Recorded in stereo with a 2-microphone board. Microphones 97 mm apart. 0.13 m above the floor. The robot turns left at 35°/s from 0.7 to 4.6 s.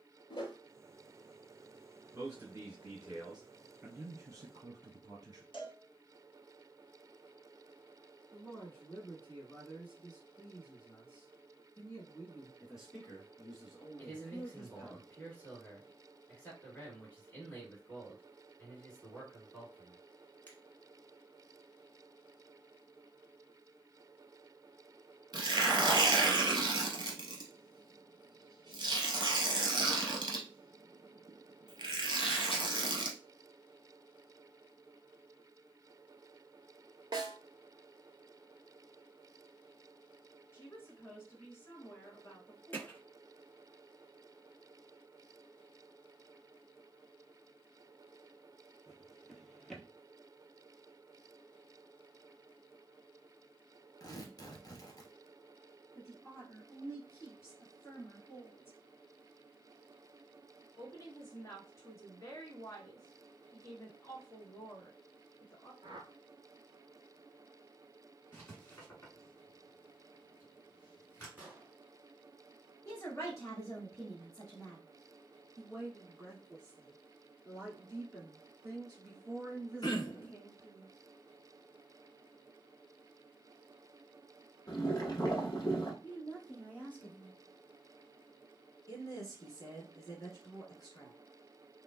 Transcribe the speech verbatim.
Most of these details... And didn't you sit close to the partition? The large liberty of others displeases us, and yet we do. If a speaker uses only... It is a mixing bowl of pure silver, except the rim, which is inlaid with gold, and it is the work of Vulcan. To be somewhere about the port. But the otter only keeps a firmer hold. Opening his mouth towards the very widest, he gave an awful roar with the otter. Right to have his own opinion on such a matter. He waited breathlessly. The light deepened. Things before invisible came to him. You do nothing I ask of you. In this, he said, is a vegetable extract.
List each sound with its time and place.
0.3 s a whoosh: 55° left (ahead or behind), 0.9 m
2.1 s a man speaking: 20° right (ahead or behind), 1.7 m; by 3.4 s 5° right (ahead or behind), 1.7 m
3.8 s a man speaking: 25° right (ahead or behind), 1.6 m; by 5.4 s 40° right (ahead or behind), 1.6 m
5.5 s a cowbell: 60° left (ahead or behind), 1.6 m
8.3 s a man speaking: 25° left (ahead or behind), 1.4 m
12.6 s a man speaking: centre (ahead or behind), 1.9 m
14.0 s a man speaking: 15° left (ahead or behind), 1.9 m
20.5 s a finger snap: 20° left (ahead or behind), 0.9 m
25.3 s tearing paper: 45° right (ahead or behind), 1.3 m
32.1 s a squeak: 70° left (ahead or behind), 1.5 m
37.1 s a snare drum: 45° right (ahead or behind), 0.8 m
40.5 s a woman speaking: 25° left (ahead or behind), 1.5 m
42.7 s hammering: 20° left (ahead or behind), 1.5 m
48.9 s a drawer: centre (ahead or behind), 0.7 m
54.0 s tearing paper: 40° left (ahead or behind), 0.9 m
56.0 s a woman speaking: 25° left (ahead or behind), 1.6 m
60.8 s a woman speaking: 30° left (ahead or behind), 1.6 m
65.8 s a whoosh: 55° right (ahead or behind), 0.5 m
68.3 s writing: 25° left (ahead or behind), 1.9 m
71.4 s an explosion: 15° right (ahead or behind), 1.6 m
72.8 s a woman speaking: 25° left (ahead or behind), 1.5 m
75.6 s a woman speaking: 20° right (ahead or behind), 1.7 m
79.8 s throat clearing: 50° left (ahead or behind), 0.5 m
84.7 s boiling: 45° left (ahead or behind), 0.9 m
86.0 s a woman speaking: 20° left (ahead or behind), 1.1 m
88.9 s a woman speaking: 40° left (ahead or behind), 1.9 m